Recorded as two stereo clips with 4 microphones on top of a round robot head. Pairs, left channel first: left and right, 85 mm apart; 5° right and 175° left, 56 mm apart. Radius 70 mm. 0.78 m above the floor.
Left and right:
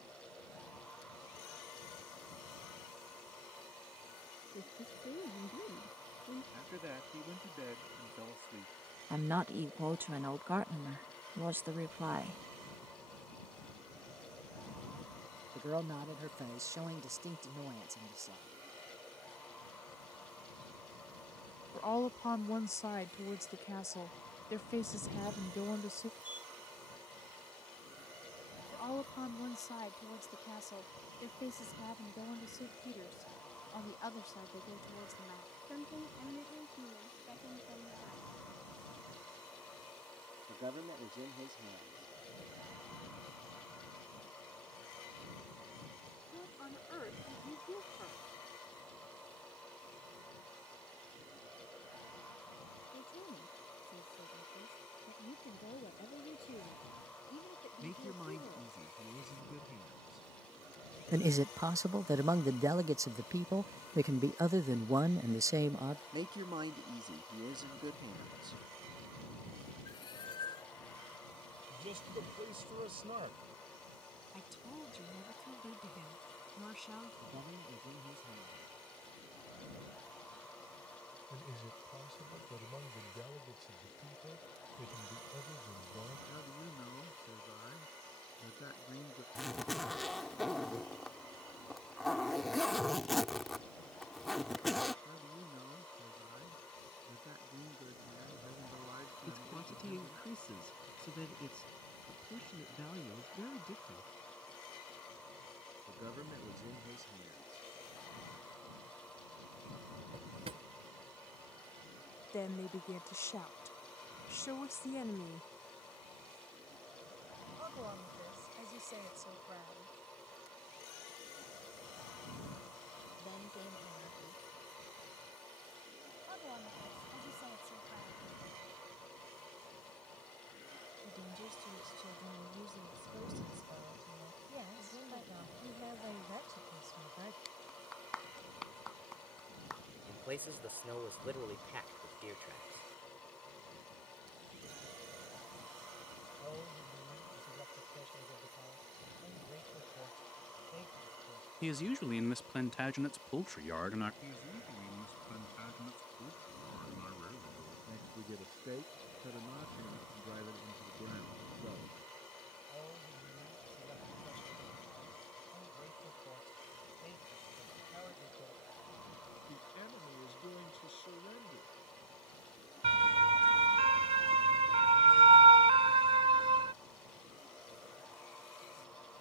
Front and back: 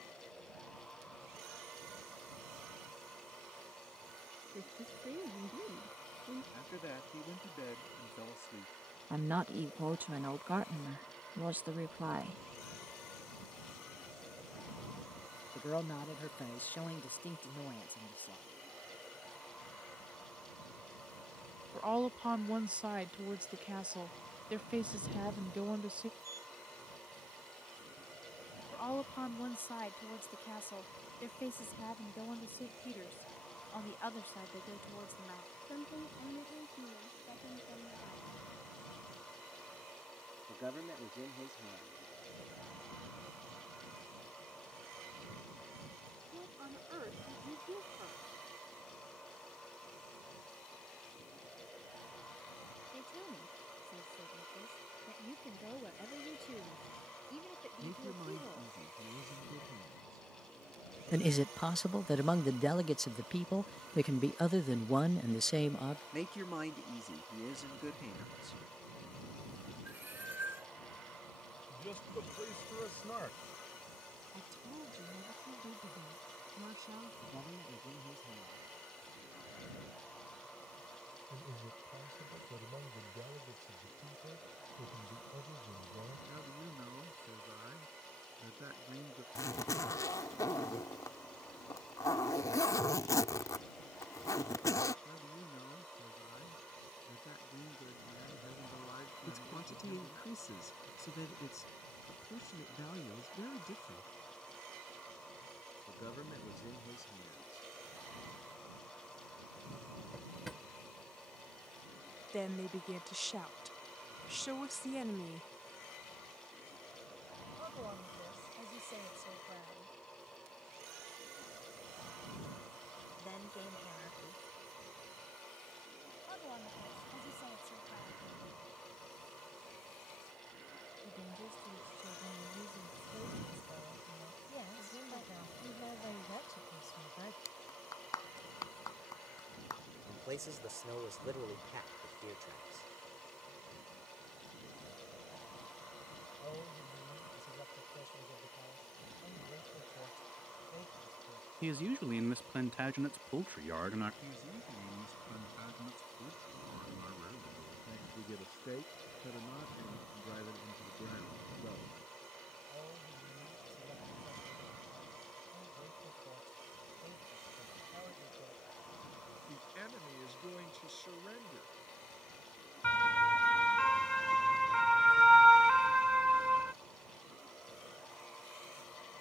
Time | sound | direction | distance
4.5 | a woman speaking | 125° left | ?
6.5 | a man speaking | 30° right | ?
9.1 | a woman speaking | 145° right | ?
15.6 | a man speaking | 55° right | ?
21.7 | a woman speaking | 120° left | ?
26.2 | a sliding door | 165° right | ?
28.7 | a woman speaking | 40° left | ?
35.7 | a woman speaking | 5° right | ?
40.5 | a man speaking | 110° right | ?
46.3 | a woman speaking | 150° left | ?
52.9 | a woman speaking | 75° left | ?
57.8 | a woman speaking | 175° right | ?
61.1 | a man speaking | 85° right | ?
66.1 | a woman speaking | 100° right | ?
69.8 | a cat meowing | 120° left | ?
71.7 | a man speaking | 75° right | ?
74.3 | a woman speaking | straight behind | ?
77.2 | a man speaking | 95° right | ?
81.3 | a man speaking | 175° left | ?
86.3 | a man speaking | 140° left | ?
89.3 | a zipper | straight ahead | ?
95.0 | a man speaking | 35° right | ?
99.3 | a man speaking | 10° left | ?
105.9 | a man speaking | 35° right | ?
110.1 | a drawer | 95° right | ?
112.3 | a woman speaking | 85° left | ?
117.6 | a woman speaking | 145° right | ?
123.2 | a woman speaking | 45° left | ?
126.3 | a woman speaking | 35° right | ?
131.0 | a woman speaking | 125° right | ?
134.5 | a woman speaking | 35° right | ?
137.4 | a clap | 5° left | ?
140.1 | a man speaking | 160° right | ?
146.4 | a man speaking | 5° left | ?
151.6 | a man speaking | 175° left | ?
154.2 | a man speaking | 155° left | ?
157.9 | a man speaking | 40° right | ?
162.7 | a man speaking | 165° left | ?
169.5 | a man speaking | 80° left | ?
172.8 | a siren | 75° right | ?